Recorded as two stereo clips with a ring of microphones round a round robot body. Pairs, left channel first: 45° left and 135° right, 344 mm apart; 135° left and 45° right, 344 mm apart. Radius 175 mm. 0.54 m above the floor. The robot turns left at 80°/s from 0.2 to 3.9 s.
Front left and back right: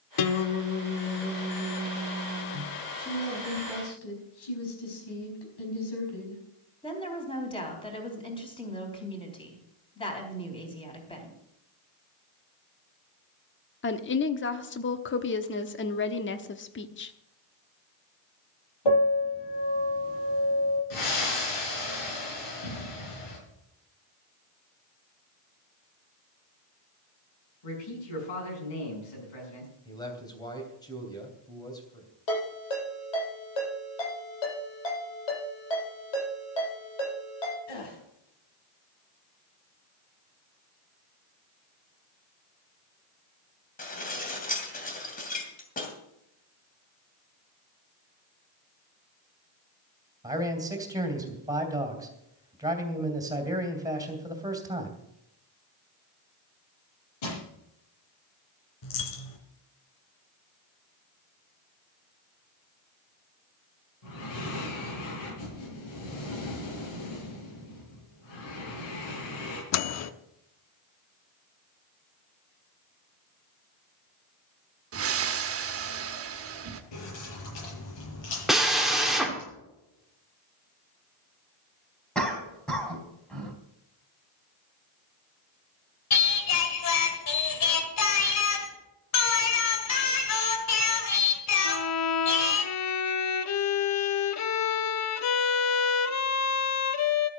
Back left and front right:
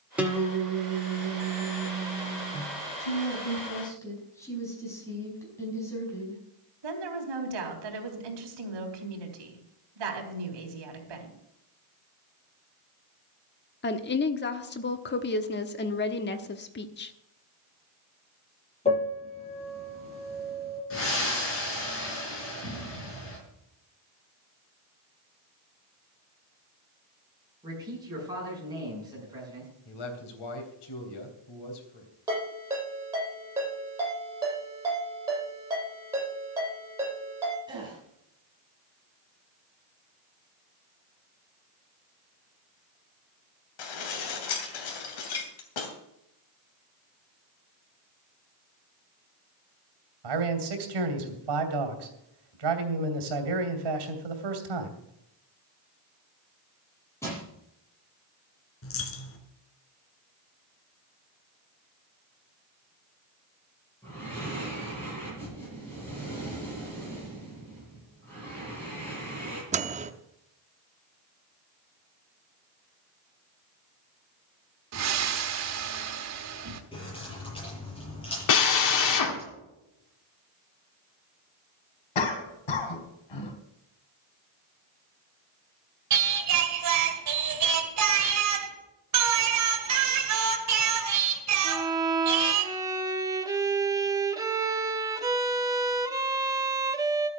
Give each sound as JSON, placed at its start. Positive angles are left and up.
{"t": 0.2, "sound": "a guitar", "azimuth_deg": 40, "distance_m": 1.8}
{"t": 3.0, "sound": "a woman speaking", "azimuth_deg": 125, "distance_m": 5.0}
{"t": 6.8, "sound": "a woman speaking", "azimuth_deg": -30, "distance_m": 3.5}
{"t": 13.8, "sound": "a woman speaking", "azimuth_deg": 90, "distance_m": 1.0}
{"t": 18.9, "sound": "a piano", "azimuth_deg": 60, "distance_m": 7.5}
{"t": 20.9, "sound": "breathing", "azimuth_deg": 80, "distance_m": 7.0}
{"t": 27.6, "sound": "a man speaking", "azimuth_deg": 35, "distance_m": 6.0}
{"t": 29.9, "sound": "a man speaking", "azimuth_deg": 125, "distance_m": 3.5}
{"t": 32.3, "sound": "a ringtone", "azimuth_deg": 35, "distance_m": 7.5}
{"t": 37.7, "sound": "a gasp", "azimuth_deg": 35, "distance_m": 4.0}
{"t": 43.8, "sound": "dishes clattering", "azimuth_deg": 115, "distance_m": 2.5}
{"t": 50.2, "sound": "a man speaking", "azimuth_deg": -55, "distance_m": 2.5}
{"t": 57.2, "sound": "crushing", "azimuth_deg": 50, "distance_m": 7.5}
{"t": 58.8, "sound": "a dropped coin", "azimuth_deg": 80, "distance_m": 2.0}
{"t": 64.0, "sound": "breathing", "azimuth_deg": 50, "distance_m": 7.5}
{"t": 69.7, "sound": "a microwave", "azimuth_deg": 20, "distance_m": 0.7}
{"t": 74.9, "sound": "breathing", "azimuth_deg": -85, "distance_m": 1.4}
{"t": 76.9, "sound": "keys jangling", "azimuth_deg": 60, "distance_m": 9.5}
{"t": 78.5, "sound": "a drill", "azimuth_deg": 135, "distance_m": 1.9}
{"t": 82.2, "sound": "a cough", "azimuth_deg": 135, "distance_m": 4.5}
{"t": 86.1, "sound": "singing", "azimuth_deg": 0, "distance_m": 1.6}
{"t": 91.6, "sound": "a violin", "azimuth_deg": 30, "distance_m": 0.8}